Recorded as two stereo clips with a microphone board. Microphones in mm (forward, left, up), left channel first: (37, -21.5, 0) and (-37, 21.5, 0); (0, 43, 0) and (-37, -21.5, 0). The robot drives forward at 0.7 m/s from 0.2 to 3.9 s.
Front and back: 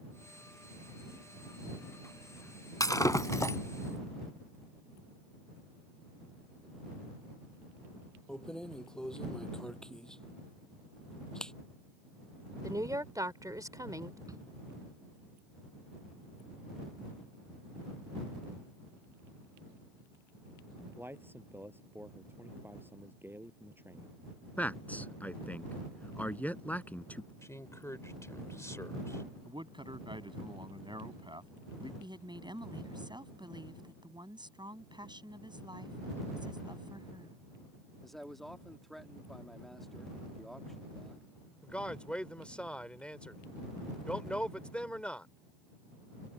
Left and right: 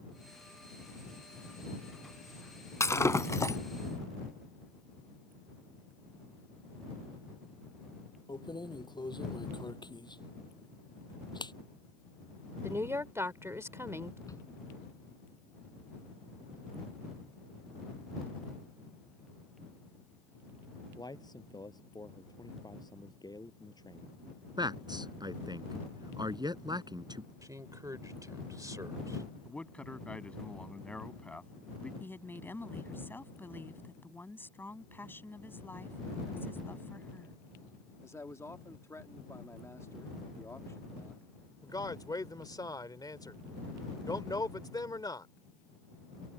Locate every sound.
2.8 s breaking glass: 15° left; by 3.6 s 20° left
8.3 s keys jangling: 50° left
12.6 s a woman speaking: 170° right
14.3 s a shout: 100° left
21.0 s a man speaking: 85° left
24.6 s a man speaking: 105° right
27.4 s a man speaking: 85° right
29.4 s a man speaking: 135° left
32.0 s a woman speaking: 120° left
38.0 s a man speaking: 55° left
41.6 s a man speaking: 45° left